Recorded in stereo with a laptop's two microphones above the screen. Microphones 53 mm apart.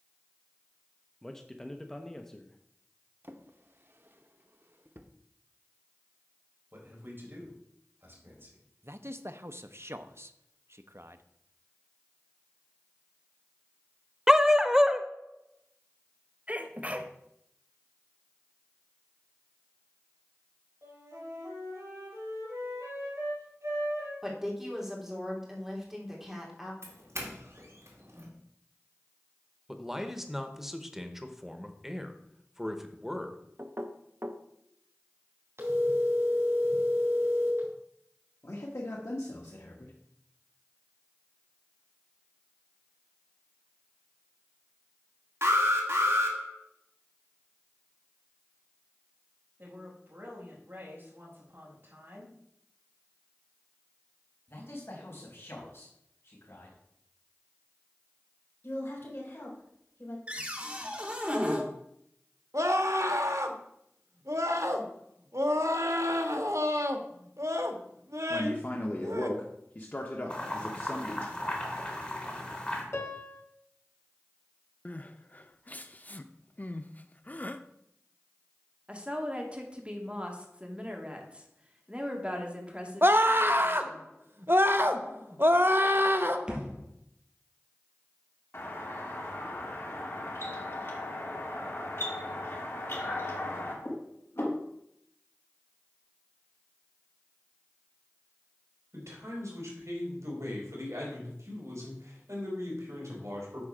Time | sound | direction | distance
1.2 | a man speaking | 10° left (ahead or behind) | 0.8 m
3.2 | a drawer | 45° right (ahead or behind) | 0.8 m
6.7 | a man speaking | 45° right (ahead or behind) | 3.5 m
8.8 | a man speaking | 55° right (ahead or behind) | 0.6 m
14.3 | a dog barking | 10° right (ahead or behind) | 0.6 m
16.5 | a sneeze | 30° right (ahead or behind) | 0.8 m
20.8 | a flute | 70° right (ahead or behind) | 4.5 m
24.2 | a woman speaking | 5° right (ahead or behind) | 3 m
26.8 | a doorbell | 60° right (ahead or behind) | 1.9 m
29.7 | a man speaking | 5° right (ahead or behind) | 0.8 m
33.6 | knocking | 50° right (ahead or behind) | 0.7 m
35.6 | a phone ringing | 55° right (ahead or behind) | 4 m
38.4 | a man speaking | 65° left (ahead or behind) | 1.3 m
45.4 | an alarm | 55° right (ahead or behind) | 1.8 m
49.6 | a woman speaking | 40° right (ahead or behind) | 4.5 m
54.5 | a man speaking | 50° left (ahead or behind) | 4.5 m
58.6 | a woman speaking | 55° left (ahead or behind) | 4 m
60.3 | a cupboard door | 20° right (ahead or behind) | 1.7 m
62.5 | a scream | 75° right (ahead or behind) | 1.3 m
68.3 | a man speaking | 40° left (ahead or behind) | 1.0 m
70.3 | boiling | 20° left (ahead or behind) | 3.5 m
72.9 | a piano | 50° left (ahead or behind) | 1.0 m
74.8 | crying | 30° left (ahead or behind) | 0.6 m
78.9 | a woman speaking | 20° right (ahead or behind) | 2 m
83.0 | a scream | 45° right (ahead or behind) | 0.7 m
86.5 | a thud | 20° right (ahead or behind) | 2.5 m
88.5 | a doorbell | 50° left (ahead or behind) | 2.5 m
93.8 | dishes clattering | 55° left (ahead or behind) | 4 m
98.9 | a man speaking | 70° right (ahead or behind) | 4 m